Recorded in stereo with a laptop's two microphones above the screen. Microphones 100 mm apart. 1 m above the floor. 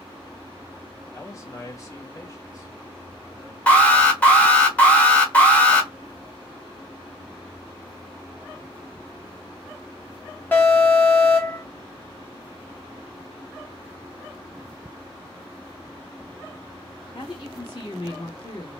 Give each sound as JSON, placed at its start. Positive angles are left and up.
{"t": 1.1, "sound": "a man speaking", "side_deg": 35, "distance_m": 0.8}
{"t": 3.7, "sound": "an alarm", "side_deg": 10, "distance_m": 1.3}
{"t": 10.5, "sound": "an alarm", "side_deg": 20, "distance_m": 0.8}
{"t": 17.1, "sound": "a woman speaking", "side_deg": 50, "distance_m": 1.0}